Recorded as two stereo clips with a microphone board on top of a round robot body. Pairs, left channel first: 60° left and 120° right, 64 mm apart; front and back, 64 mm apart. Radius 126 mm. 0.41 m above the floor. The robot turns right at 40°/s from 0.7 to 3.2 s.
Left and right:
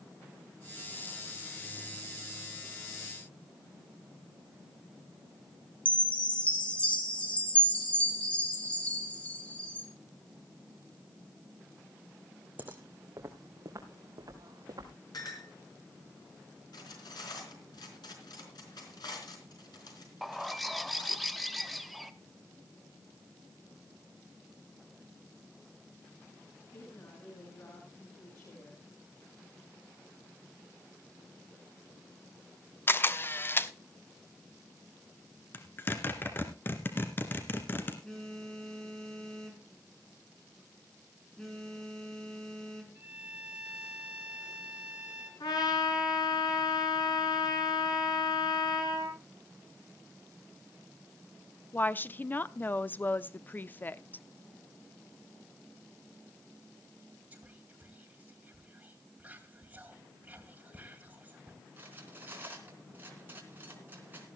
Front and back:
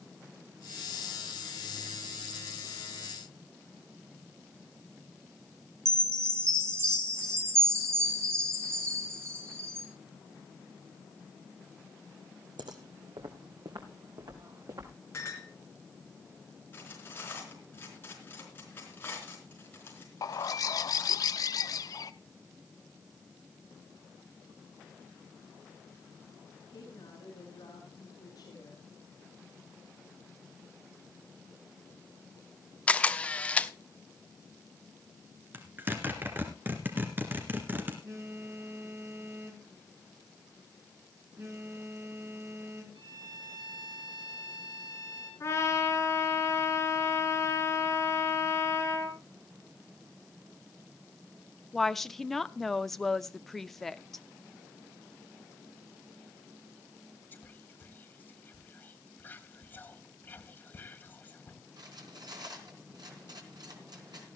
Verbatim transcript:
Why should he not know as well as the prefect?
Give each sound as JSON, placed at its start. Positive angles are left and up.
{"t": 5.8, "sound": "a chime", "azimuth_deg": 130, "distance_m": 4.5}
{"t": 12.6, "sound": "footsteps", "azimuth_deg": 170, "distance_m": 1.6}
{"t": 15.1, "sound": "a clink", "azimuth_deg": 50, "distance_m": 4.5}
{"t": 16.7, "sound": "cutlery clinking", "azimuth_deg": 60, "distance_m": 4.0}
{"t": 20.2, "sound": "a bird", "azimuth_deg": -30, "distance_m": 0.6}
{"t": 26.7, "sound": "a woman speaking", "azimuth_deg": 25, "distance_m": 5.0}
{"t": 32.9, "sound": "a camera shutter", "azimuth_deg": 55, "distance_m": 1.2}
{"t": 35.5, "sound": "a zipper", "azimuth_deg": 120, "distance_m": 1.6}
{"t": 38.0, "sound": "a phone buzzing", "azimuth_deg": 140, "distance_m": 4.5}
{"t": 43.0, "sound": "a violin", "azimuth_deg": 175, "distance_m": 4.0}
{"t": 45.4, "sound": "a trumpet", "azimuth_deg": 50, "distance_m": 3.0}
{"t": 51.7, "sound": "a woman speaking", "azimuth_deg": 85, "distance_m": 0.8}
{"t": 57.3, "sound": "whispering", "azimuth_deg": -55, "distance_m": 1.2}
{"t": 61.8, "sound": "cutlery clinking", "azimuth_deg": 180, "distance_m": 3.5}